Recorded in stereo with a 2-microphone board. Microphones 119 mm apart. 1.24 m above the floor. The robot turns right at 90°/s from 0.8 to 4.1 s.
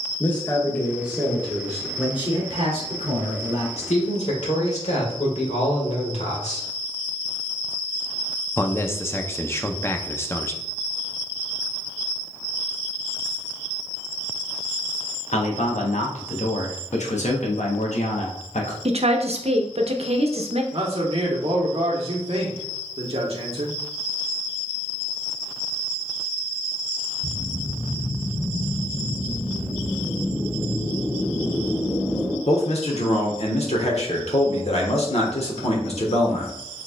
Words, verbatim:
Miss Abigail Sanitation. When she had passed the corner of the last, Stephen's victorious death would be all unknown to us. On this, the sacristan shrunk back in astonishment. Ali Baba knocked at the door, which was opened by Morgiana. He tried to speak, but to Katie's dismay... Not so near to Beauregard as you think, the judge answered. Both Mister Jerome and Mister Heckscher told me that I must not disappoint Mister Belmont.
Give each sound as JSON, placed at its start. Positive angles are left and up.
{"t": 0.2, "sound": "a man speaking", "azimuth_deg": 145, "distance_m": 1.5}
{"t": 2.0, "sound": "a man speaking", "azimuth_deg": 180, "distance_m": 2.5}
{"t": 3.8, "sound": "a man speaking", "azimuth_deg": 70, "distance_m": 1.5}
{"t": 8.6, "sound": "a man speaking", "side_deg": 20, "distance_m": 0.5}
{"t": 15.3, "sound": "a man speaking", "side_deg": 75, "distance_m": 0.9}
{"t": 18.9, "sound": "a woman speaking", "side_deg": -60, "distance_m": 0.7}
{"t": 20.7, "sound": "a man speaking", "side_deg": -55, "distance_m": 1.1}
{"t": 27.2, "sound": "a whoosh", "side_deg": 15, "distance_m": 2.5}
{"t": 32.5, "sound": "a man speaking", "side_deg": 60, "distance_m": 1.1}